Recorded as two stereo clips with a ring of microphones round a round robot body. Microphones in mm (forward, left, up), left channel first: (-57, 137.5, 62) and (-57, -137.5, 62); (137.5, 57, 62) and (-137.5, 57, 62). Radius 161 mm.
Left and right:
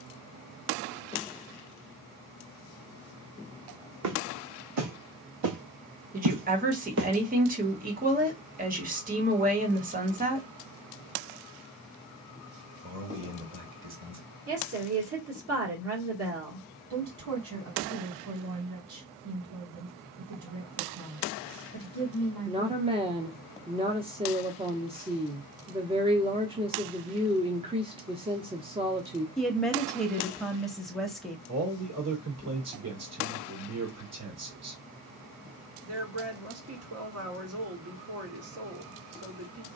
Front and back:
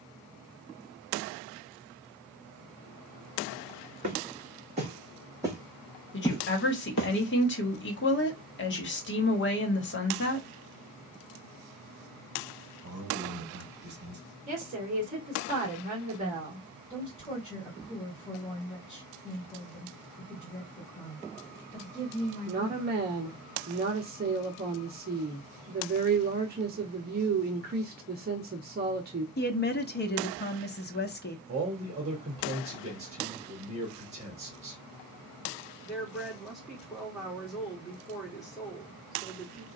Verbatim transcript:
Did you ever see anything to equal it as you steam away in the sunset? Yes, sir, he has hit the spot and rung the bell. Don't torture a poor forlorn wretch, named Logan, with a dreadful crime. But give me my... Not a man, not a sail upon the sea. The very largeness of the view increased the sense of solitude. He had meditated upon Missus Westgate. All the other complaints against him were mere pretenses. Their bread must be twelve hours old before it is sold, so the people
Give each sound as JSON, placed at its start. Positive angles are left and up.
{"t": 4.0, "sound": "footsteps", "azimuth_deg": -115, "distance_m": 2.0}
{"t": 6.1, "sound": "a woman speaking", "azimuth_deg": -35, "distance_m": 1.4}
{"t": 12.8, "sound": "a man speaking", "azimuth_deg": -130, "distance_m": 2.0}
{"t": 14.5, "sound": "a woman speaking", "azimuth_deg": -115, "distance_m": 2.0}
{"t": 16.9, "sound": "a woman speaking", "azimuth_deg": -80, "distance_m": 1.9}
{"t": 22.5, "sound": "a woman speaking", "azimuth_deg": -150, "distance_m": 0.9}
{"t": 29.4, "sound": "a woman speaking", "azimuth_deg": 0, "distance_m": 1.0}
{"t": 31.5, "sound": "a man speaking", "azimuth_deg": -110, "distance_m": 2.5}
{"t": 35.8, "sound": "a woman speaking", "azimuth_deg": -90, "distance_m": 2.0}